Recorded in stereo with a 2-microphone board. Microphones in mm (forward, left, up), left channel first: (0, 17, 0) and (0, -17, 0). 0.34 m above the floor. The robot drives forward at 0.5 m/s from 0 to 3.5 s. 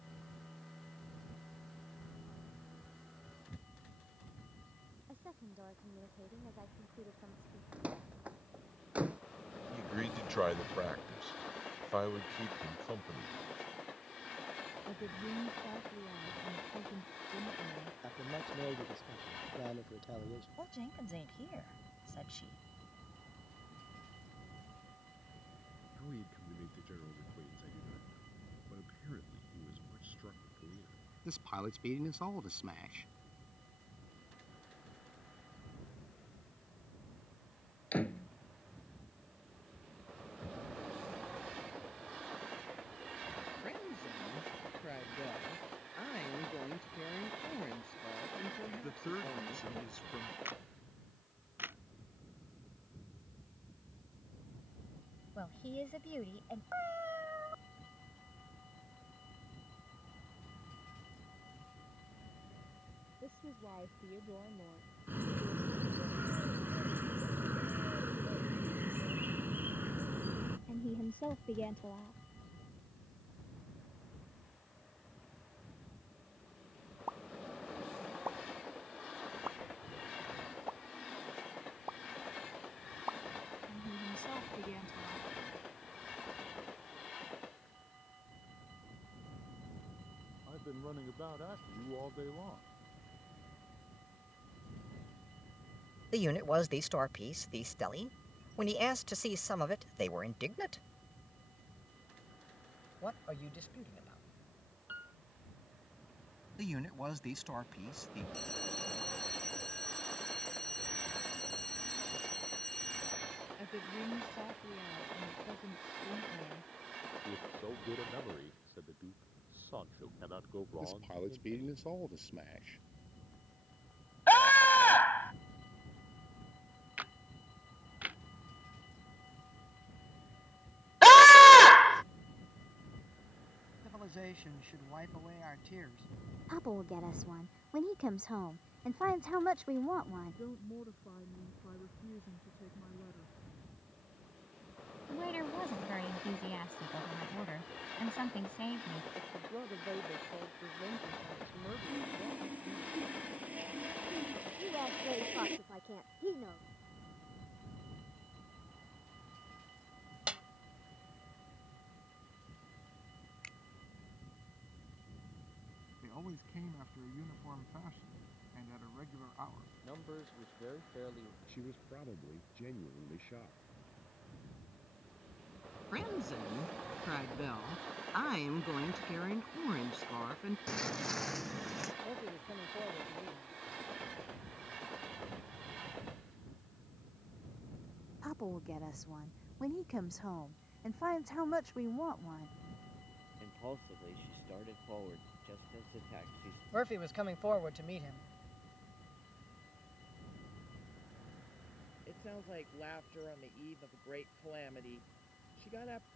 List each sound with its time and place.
5.1 s a woman speaking: 55° right (ahead or behind)
7.7 s a door slam: 35° right (ahead or behind)
9.7 s a man speaking: 10° right (ahead or behind)
14.9 s a woman speaking: 80° left
18.0 s a man speaking: 10° right (ahead or behind)
20.6 s a woman speaking: 20° left (ahead or behind)
26.0 s a man speaking: 40° right (ahead or behind)
31.2 s a man speaking: 30° right (ahead or behind)
37.9 s a door slam: 45° left (ahead or behind)
43.6 s a woman speaking: 25° left (ahead or behind)
48.8 s a man speaking: 15° left (ahead or behind)
50.5 s a camera shutter: 75° right (ahead or behind)
55.4 s a woman speaking: 40° left (ahead or behind)
56.7 s a cat meowing: 80° right
63.2 s a woman speaking: 75° right (ahead or behind)
65.1 s a bird: 65° right (ahead or behind)
70.7 s a woman speaking: 35° left (ahead or behind)
77.1 s a pop: 80° right
83.7 s a woman speaking: 35° left (ahead or behind)
90.5 s a man speaking: 75° right (ahead or behind)
96.1 s a man speaking: centre (ahead or behind)
103.0 s a man speaking: 40° left (ahead or behind)
104.9 s a piano: 55° right (ahead or behind)
106.6 s a man speaking: 5° right (ahead or behind)
108.3 s a bell: 15° left (ahead or behind)
113.6 s a woman speaking: 25° right (ahead or behind)
117.2 s a man speaking: 65° right (ahead or behind)
120.8 s a man speaking: 15° right (ahead or behind)
124.3 s a scream: 60° left (ahead or behind)
127.0 s a camera shutter: 40° right (ahead or behind)
131.0 s a scream: centre (ahead or behind)
133.8 s a man speaking: 40° right (ahead or behind)
136.5 s a woman speaking: 30° right (ahead or behind)
140.4 s a woman speaking: 70° left (ahead or behind)
145.1 s a woman speaking: 40° left (ahead or behind)
149.2 s a woman speaking: 55° right (ahead or behind)
151.8 s sawing: 40° right (ahead or behind)
154.6 s a woman speaking: 65° right (ahead or behind)
160.3 s a snare drum: 30° right (ahead or behind)
163.4 s a finger snap: 30° left (ahead or behind)
166.0 s a man speaking: 65° right (ahead or behind)
169.8 s a man speaking: 5° right (ahead or behind)
171.4 s a man speaking: 35° left (ahead or behind)
175.9 s a woman speaking: centre (ahead or behind)
180.7 s footsteps: 20° left (ahead or behind); by 181.9 s 10° right (ahead or behind)
182.0 s a man speaking: 50° right (ahead or behind)
188.2 s a woman speaking: centre (ahead or behind)
193.4 s a man speaking: 70° right (ahead or behind)
196.7 s a man speaking: 15° right (ahead or behind)
202.1 s a woman speaking: 45° left (ahead or behind)